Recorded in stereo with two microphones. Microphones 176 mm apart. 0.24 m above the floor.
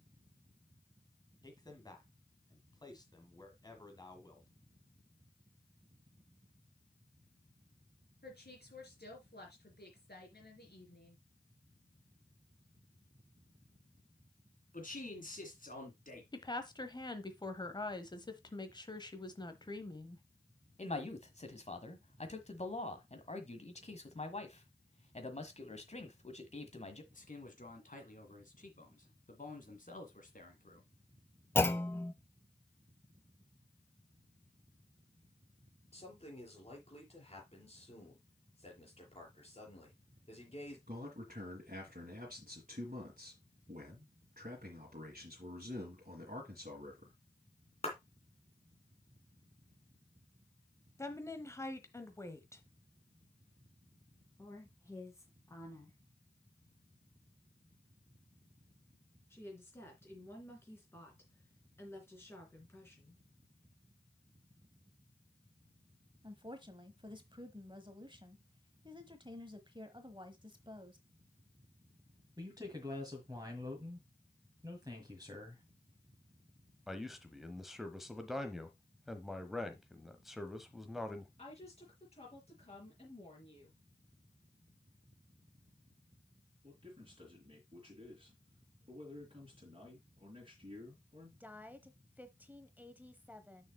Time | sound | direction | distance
1.4 | a man speaking | 25° left (ahead or behind) | 2.0 m
8.2 | a woman speaking | 70° left (ahead or behind) | 3.5 m
14.7 | a man speaking | 50° left (ahead or behind) | 2.5 m
16.3 | a woman speaking | 25° left (ahead or behind) | 1.0 m
20.8 | a man speaking | 40° left (ahead or behind) | 1.4 m
27.1 | a man speaking | 50° left (ahead or behind) | 1.8 m
31.6 | a clunk | 15° left (ahead or behind) | 0.7 m
35.9 | a man speaking | 35° left (ahead or behind) | 5.5 m
40.9 | a man speaking | 50° right (ahead or behind) | 1.9 m
47.8 | a clap | 35° left (ahead or behind) | 3 m
51.0 | a woman speaking | 15° left (ahead or behind) | 1.1 m
54.4 | a woman speaking | 20° left (ahead or behind) | 1.7 m
59.3 | a woman speaking | 15° left (ahead or behind) | 3.5 m
66.2 | a woman speaking | 25° right (ahead or behind) | 1.2 m
72.4 | a man speaking | 20° right (ahead or behind) | 1.7 m
76.9 | a man speaking | centre (ahead or behind) | 1.0 m
81.4 | a woman speaking | 35° left (ahead or behind) | 4.5 m
86.6 | a man speaking | 35° right (ahead or behind) | 3.5 m
91.4 | a woman speaking | 10° right (ahead or behind) | 0.9 m